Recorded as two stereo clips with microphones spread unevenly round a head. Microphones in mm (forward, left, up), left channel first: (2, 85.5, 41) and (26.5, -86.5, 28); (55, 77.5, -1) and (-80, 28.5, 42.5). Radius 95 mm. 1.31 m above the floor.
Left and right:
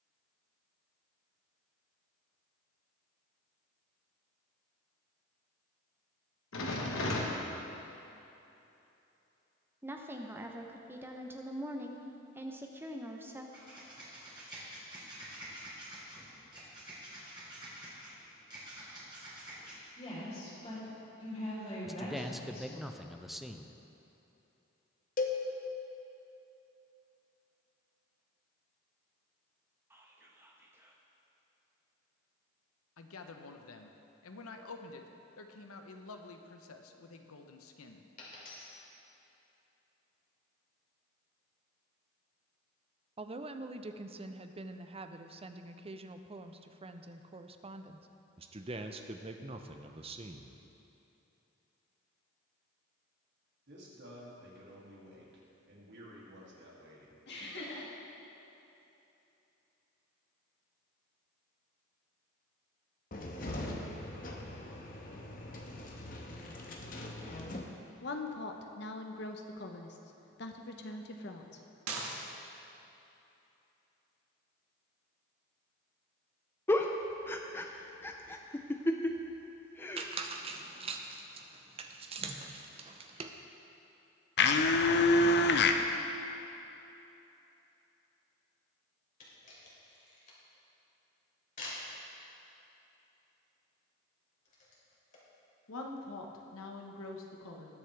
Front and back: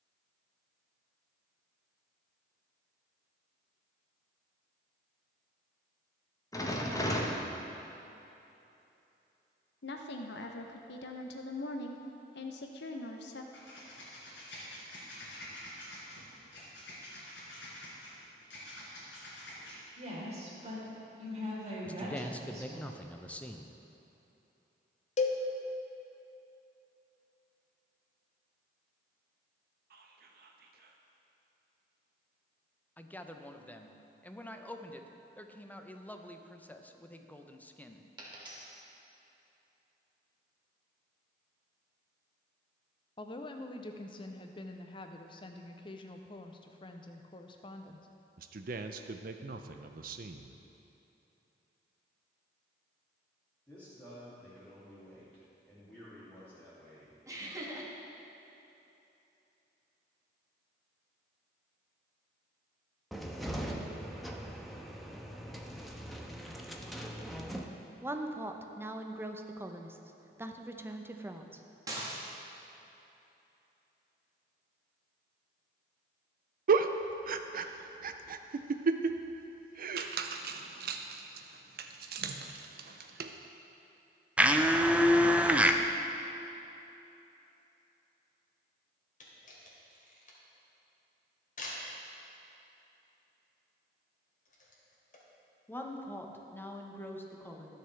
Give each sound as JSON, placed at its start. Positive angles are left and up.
{"t": 6.5, "sound": "a rattle", "azimuth_deg": 90, "distance_m": 1.3}
{"t": 9.8, "sound": "a woman speaking", "azimuth_deg": 0, "distance_m": 0.7}
{"t": 13.5, "sound": "scissors", "azimuth_deg": -15, "distance_m": 3.5}
{"t": 20.0, "sound": "a woman speaking", "azimuth_deg": 155, "distance_m": 3.5}
{"t": 21.9, "sound": "a man speaking", "azimuth_deg": -5, "distance_m": 0.5}
{"t": 25.2, "sound": "a cowbell", "azimuth_deg": 50, "distance_m": 0.9}
{"t": 29.9, "sound": "whispering", "azimuth_deg": -160, "distance_m": 1.2}
{"t": 33.0, "sound": "a man speaking", "azimuth_deg": 105, "distance_m": 0.8}
{"t": 38.2, "sound": "a dropped coin", "azimuth_deg": 145, "distance_m": 2.5}
{"t": 43.2, "sound": "a woman speaking", "azimuth_deg": -30, "distance_m": 0.6}
{"t": 48.4, "sound": "a man speaking", "azimuth_deg": -145, "distance_m": 0.5}
{"t": 53.7, "sound": "a man speaking", "azimuth_deg": -60, "distance_m": 2.5}
{"t": 57.3, "sound": "laughter", "azimuth_deg": 130, "distance_m": 2.5}
{"t": 63.1, "sound": "a cupboard door", "azimuth_deg": 125, "distance_m": 0.8}
{"t": 68.0, "sound": "a woman speaking", "azimuth_deg": 130, "distance_m": 0.8}
{"t": 71.9, "sound": "dishes clattering", "azimuth_deg": -95, "distance_m": 1.3}
{"t": 76.7, "sound": "a giggle", "azimuth_deg": 175, "distance_m": 0.5}
{"t": 80.0, "sound": "a squeak", "azimuth_deg": -145, "distance_m": 0.5}
{"t": 84.4, "sound": "a blender", "azimuth_deg": 110, "distance_m": 0.7}
{"t": 89.2, "sound": "a camera shutter", "azimuth_deg": 55, "distance_m": 2.5}
{"t": 95.7, "sound": "a woman speaking", "azimuth_deg": 95, "distance_m": 1.3}